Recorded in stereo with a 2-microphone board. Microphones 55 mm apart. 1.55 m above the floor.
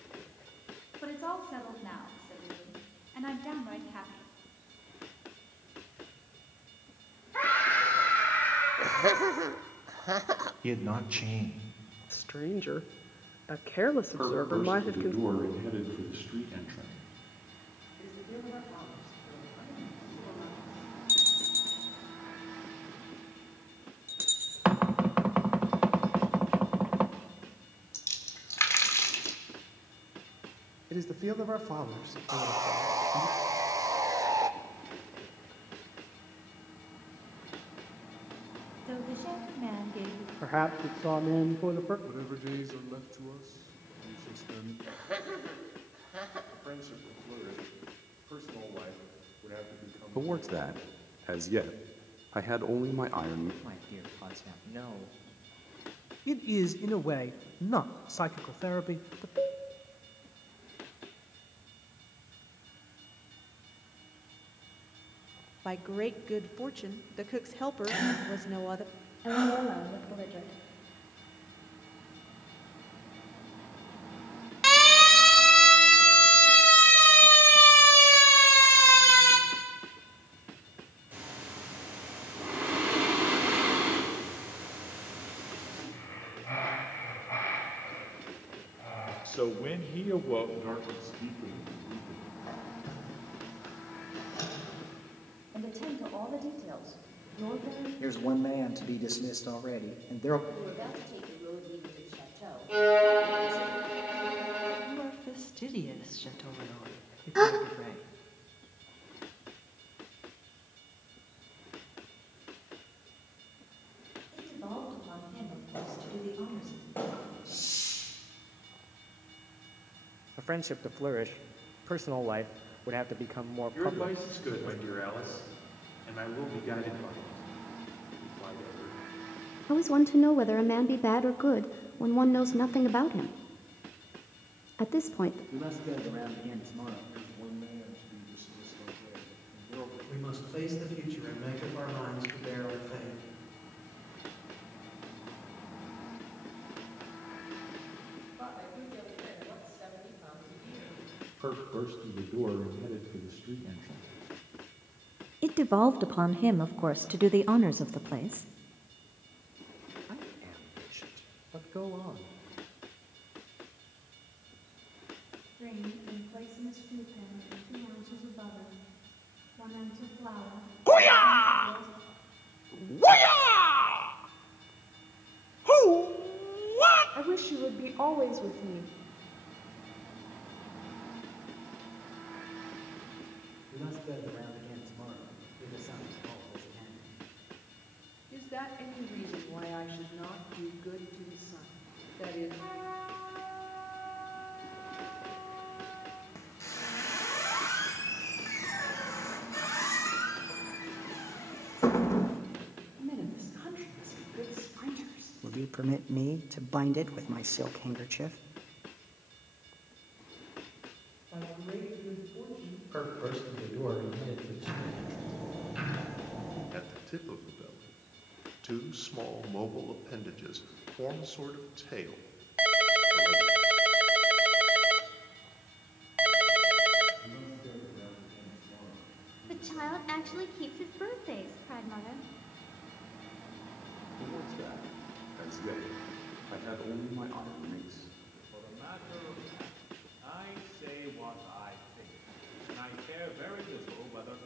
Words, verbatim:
But it's all settled now, said Lily, and I'm downright happy. He had not changed. Stranger. A careless observer might have considered. The door and headed for the street entrance. Is the door locked? It is the field of our fathers. So the shepherd man gave. Perhaps it saw men for the first. Whatever days are left to us, we shall spend. A friendship will flourish. Personal life would have to become. Towards that, as yet, I had only my iron. My dear Potsdam, no. It is, in a way, not psychical therapy, but. By great good fortune, the cook's helper was no other. And we were alone with belligerent. So when he awoke, darkness deepened. And attend to all the details. Your very Here's one man to be dismissed already, and there. We were about to take the road leading to the chateau. You are fastidious, Chateau Renaud, replied Debray. It devolved upon him, of course, to do the honors of the A friendship to flourish, personal life would have to become more Your public. Your advice is good, my dear Alice, and I will be guided by it, replied Edward. How is one to know whether a man be bad or good when one knows nothing about him? At this point, we must get it around again tomorrow. There's one man to be dismissed already. We must face the future and make up our minds to bear our fate. But my good young friend wants seventy pounds a year. Perk burst through the door and headed for the street entrance. It devolved upon him, of course, to do the honors of the place. I am patient, but go on. Grain and place in a stew pan and two ounces of butter, one ounce of flour. Hoo-yah! Woo-yah! Hoo! What? I wish you would be always with me. We must get it around again tomorrow. We decide all this can. Is that any reason why I should not do good to his son? That is. Will you permit me to bind it with my silk handkerchief? By great good fortune. Perk burst through the door and headed for the street entrance. At the tip of the belly, two small mobile appendages form a sort of tail. The child actually keeps his birthdays, cried Mother. Towards that, as yet, I had only my iron mace. For the matter of fact, I say what I think, and I care very little whether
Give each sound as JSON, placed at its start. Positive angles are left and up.
{"t": 1.0, "sound": "a woman speaking", "side_deg": 30, "distance_m": 3.0}
{"t": 7.3, "sound": "a scream", "side_deg": 30, "distance_m": 6.0}
{"t": 8.8, "sound": "laughter", "side_deg": -70, "distance_m": 0.5}
{"t": 10.6, "sound": "a man speaking", "side_deg": -20, "distance_m": 1.5}
{"t": 12.1, "sound": "a woman speaking", "side_deg": 35, "distance_m": 0.5}
{"t": 14.2, "sound": "a man speaking", "side_deg": -30, "distance_m": 3.5}
{"t": 18.0, "sound": "a man speaking", "side_deg": 75, "distance_m": 4.5}
{"t": 19.6, "sound": "a woman speaking", "side_deg": -10, "distance_m": 7.5}
{"t": 21.1, "sound": "a bell", "side_deg": -40, "distance_m": 2.5}
{"t": 24.6, "sound": "knocking", "side_deg": -20, "distance_m": 0.6}
{"t": 27.9, "sound": "a splash", "side_deg": 50, "distance_m": 1.8}
{"t": 30.9, "sound": "a man speaking", "side_deg": -80, "distance_m": 1.6}
{"t": 32.3, "sound": "sawing", "side_deg": -80, "distance_m": 0.8}
{"t": 38.9, "sound": "a woman speaking", "side_deg": -35, "distance_m": 1.8}
{"t": 40.4, "sound": "a man speaking", "side_deg": -10, "distance_m": 0.9}
{"t": 42.1, "sound": "a man speaking", "side_deg": -85, "distance_m": 1.2}
{"t": 44.8, "sound": "laughter", "side_deg": -20, "distance_m": 3.0}
{"t": 46.5, "sound": "a man speaking", "side_deg": -85, "distance_m": 3.5}
{"t": 50.1, "sound": "a man speaking", "side_deg": -60, "distance_m": 0.8}
{"t": 53.6, "sound": "a man speaking", "side_deg": -60, "distance_m": 1.8}
{"t": 56.3, "sound": "a man speaking", "side_deg": 65, "distance_m": 0.6}
{"t": 59.4, "sound": "a cowbell", "side_deg": 30, "distance_m": 1.5}
{"t": 65.7, "sound": "a woman speaking", "side_deg": 5, "distance_m": 0.9}
{"t": 67.8, "sound": "a gasp", "side_deg": 20, "distance_m": 4.0}
{"t": 69.2, "sound": "a woman speaking", "side_deg": 25, "distance_m": 3.0}
{"t": 74.6, "sound": "a siren", "side_deg": 0, "distance_m": 2.5}
{"t": 81.1, "sound": "breathing", "side_deg": -30, "distance_m": 8.0}
{"t": 85.9, "sound": "breathing", "side_deg": 55, "distance_m": 5.5}
{"t": 89.2, "sound": "a man speaking", "side_deg": 25, "distance_m": 1.9}
{"t": 90.5, "sound": "a man speaking", "side_deg": -65, "distance_m": 3.5}
{"t": 92.4, "sound": "a squeak", "side_deg": 70, "distance_m": 4.0}
{"t": 95.5, "sound": "a woman speaking", "side_deg": -55, "distance_m": 3.0}
{"t": 98.0, "sound": "a man speaking", "side_deg": 75, "distance_m": 1.8}
{"t": 100.5, "sound": "a woman speaking", "side_deg": -60, "distance_m": 4.0}
{"t": 102.7, "sound": "a violin", "side_deg": -20, "distance_m": 7.0}
{"t": 104.9, "sound": "a woman speaking", "side_deg": 20, "distance_m": 1.5}
{"t": 107.3, "sound": "a gasp", "side_deg": -10, "distance_m": 1.0}
{"t": 114.3, "sound": "a woman speaking", "side_deg": 0, "distance_m": 8.5}
{"t": 115.7, "sound": "a thud", "side_deg": 35, "distance_m": 4.0}
{"t": 117.5, "sound": "a hiss", "side_deg": 80, "distance_m": 6.5}
{"t": 120.4, "sound": "a man speaking", "side_deg": -60, "distance_m": 0.7}
{"t": 123.7, "sound": "a man speaking", "side_deg": 35, "distance_m": 4.0}
{"t": 129.7, "sound": "a woman speaking", "side_deg": 45, "distance_m": 0.6}
{"t": 135.5, "sound": "a man speaking", "side_deg": -40, "distance_m": 3.0}
{"t": 137.1, "sound": "a man speaking", "side_deg": -40, "distance_m": 3.5}
{"t": 140.1, "sound": "a man speaking", "side_deg": 0, "distance_m": 7.0}
{"t": 142.2, "sound": "a finger snap", "side_deg": 45, "distance_m": 0.8}
{"t": 148.4, "sound": "a woman speaking", "side_deg": -30, "distance_m": 9.0}
{"t": 151.4, "sound": "a man speaking", "side_deg": -80, "distance_m": 2.0}
{"t": 155.4, "sound": "a woman speaking", "side_deg": -35, "distance_m": 0.6}
{"t": 160.1, "sound": "a man speaking", "side_deg": -65, "distance_m": 1.8}
{"t": 165.6, "sound": "a woman speaking", "side_deg": -80, "distance_m": 4.0}
{"t": 170.9, "sound": "a shout", "side_deg": 40, "distance_m": 0.7}
{"t": 177.2, "sound": "a woman speaking", "side_deg": -50, "distance_m": 1.8}
{"t": 183.7, "sound": "a man speaking", "side_deg": -20, "distance_m": 4.5}
{"t": 188.3, "sound": "a woman speaking", "side_deg": 35, "distance_m": 3.5}
{"t": 192.6, "sound": "a trumpet", "side_deg": -25, "distance_m": 9.5}
{"t": 196.3, "sound": "a squeak", "side_deg": 60, "distance_m": 1.4}
{"t": 203.0, "sound": "a woman speaking", "side_deg": -35, "distance_m": 4.0}
{"t": 205.4, "sound": "a man speaking", "side_deg": -45, "distance_m": 0.7}
{"t": 211.3, "sound": "a woman speaking", "side_deg": -15, "distance_m": 6.0}
{"t": 212.9, "sound": "a man speaking", "side_deg": -15, "distance_m": 6.0}
{"t": 214.6, "sound": "ticking", "side_deg": -10, "distance_m": 7.0}
{"t": 216.7, "sound": "a man speaking", "side_deg": -5, "distance_m": 1.6}
{"t": 222.6, "sound": "a ringtone", "side_deg": -25, "distance_m": 0.7}
{"t": 227.2, "sound": "a man speaking", "side_deg": 55, "distance_m": 6.0}
{"t": 229.5, "sound": "a woman speaking", "side_deg": 15, "distance_m": 1.7}
{"t": 234.2, "sound": "a man speaking", "side_deg": -75, "distance_m": 3.0}
{"t": 238.5, "sound": "a man speaking", "side_deg": -70, "distance_m": 3.0}